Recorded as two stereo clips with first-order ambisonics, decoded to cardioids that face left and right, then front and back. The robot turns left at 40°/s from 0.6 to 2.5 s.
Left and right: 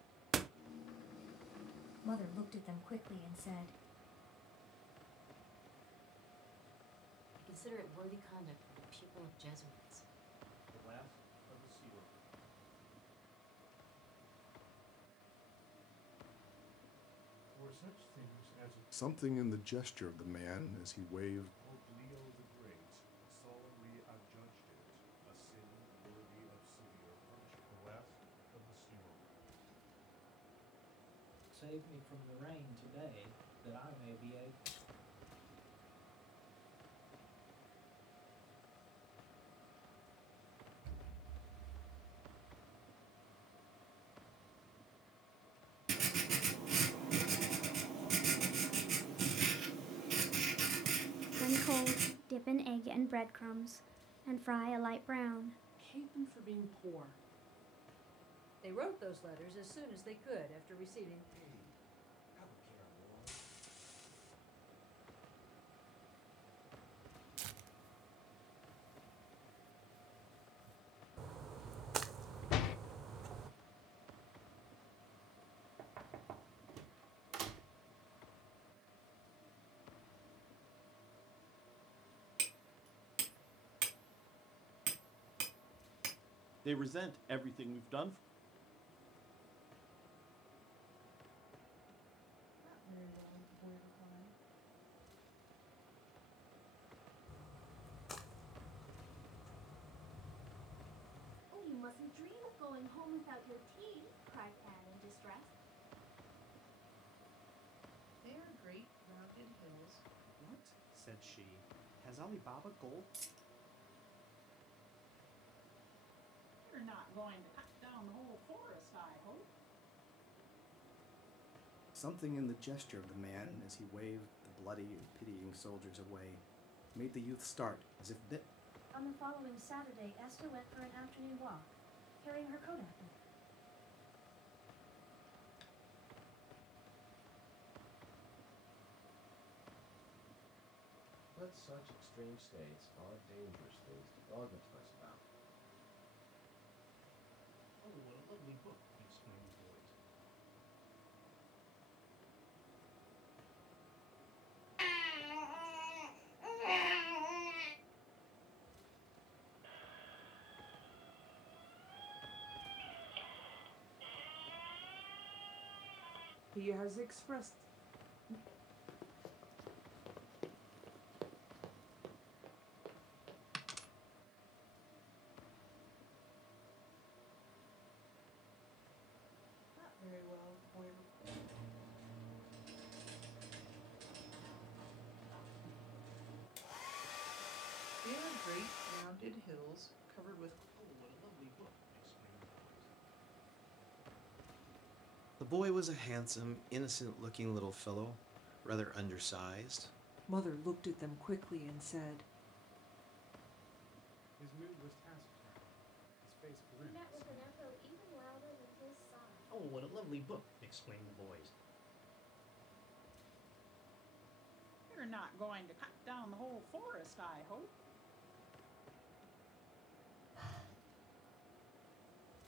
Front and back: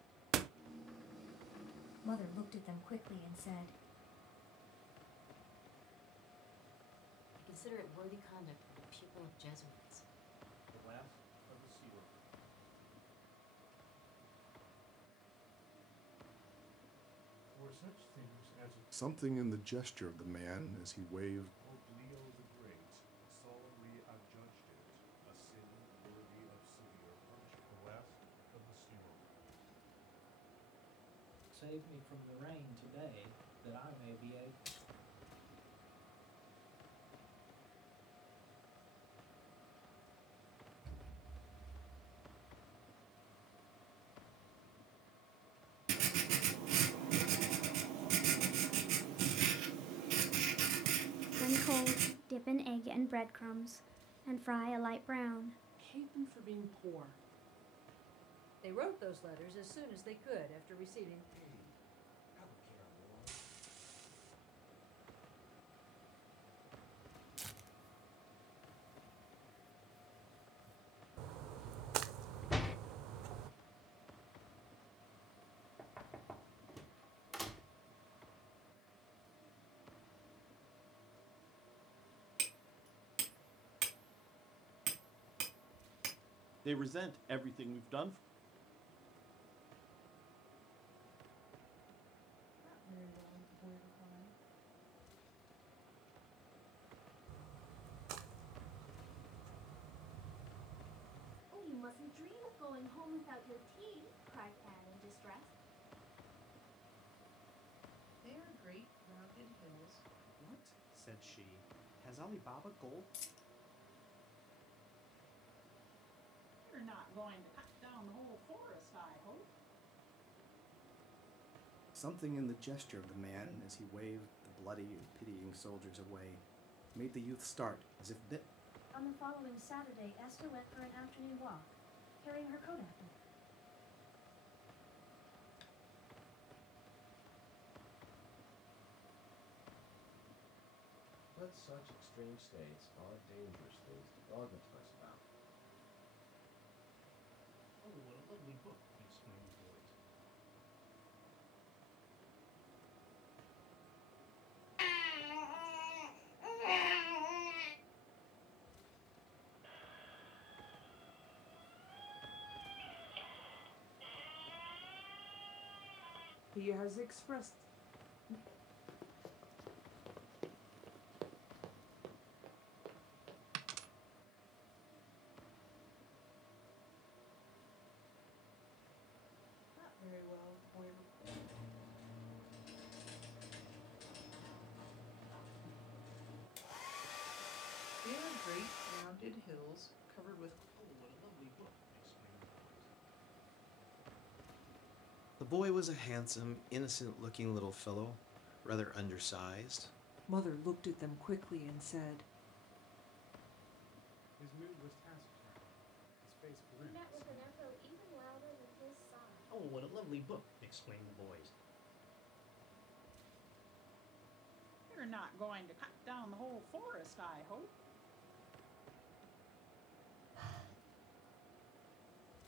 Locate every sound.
0.3 s a door slam: 145° right, 0.6 m
2.0 s a woman speaking: 40° left, 3 m; by 3.8 s 20° left, 3 m
7.4 s a woman speaking: 15° right, 1.9 m
10.7 s a man speaking: 160° right, 3 m
17.6 s a man speaking: 130° right, 3.5 m
18.9 s a man speaking: 110° left, 0.8 m
21.6 s a man speaking: 150° right, 2.5 m
27.7 s a man speaking: straight behind, 2.5 m
31.5 s a man speaking: 160° right, 2.5 m
34.6 s a splash: 70° left, 1.2 m
40.8 s an explosion: 100° right, 5 m
45.9 s writing: 145° right, 1.9 m
51.4 s a woman speaking: 115° right, 0.6 m
55.8 s a woman speaking: 150° right, 1.8 m
58.6 s a woman speaking: 160° right, 1.8 m
61.3 s a man speaking: 45° left, 2.5 m
63.3 s frying: 165° left, 1.3 m
67.4 s tearing paper: 100° right, 0.6 m
71.2 s a splash: 150° right, 0.7 m
72.5 s a door slam: 80° left, 0.8 m
75.8 s knocking: 90° right, 1.0 m
82.4 s hammering: 125° right, 3.5 m
86.7 s a man speaking: 135° right, 0.7 m
92.6 s a woman speaking: 85° right, 3.5 m
97.3 s a splash: 165° left, 1.9 m
101.5 s a woman speaking: 105° right, 4.5 m
108.2 s a woman speaking: 95° right, 3 m
110.4 s a man speaking: 75° right, 1.0 m
113.1 s a dropped coin: 15° right, 1.8 m
116.7 s a woman speaking: 105° right, 4.5 m
122.0 s a man speaking: 120° left, 1.2 m
128.9 s a woman speaking: 40° right, 4 m
135.6 s tapping: 25° left, 1.5 m
141.4 s a man speaking: straight ahead, 2.5 m
147.8 s a man speaking: 90° right, 4 m
154.8 s a baby crying: 15° left, 2.5 m
159.6 s a squeak: 105° right, 5 m
166.6 s a woman speaking: 25° right, 0.8 m
168.5 s running footsteps: 50° left, 1.6 m; by 173.4 s 135° right, 2 m
173.5 s a dropped coin: 175° right, 0.7 m
179.8 s a woman speaking: 5° left, 3.5 m
181.2 s a squeak: 50° right, 3 m
186.6 s a hair dryer: 40° left, 1.9 m
188.0 s a woman speaking: 40° right, 2 m
190.8 s a man speaking: 20° right, 4.5 m
195.4 s a man speaking: 30° right, 0.8 m
200.3 s a woman speaking: 15° left, 0.8 m
204.4 s a man speaking: 10° right, 2.0 m
206.8 s a woman speaking: 175° right, 3 m
209.5 s a man speaking: 25° left, 2.5 m
214.9 s a woman speaking: 140° right, 1.0 m
220.3 s breathing: 165° right, 2.5 m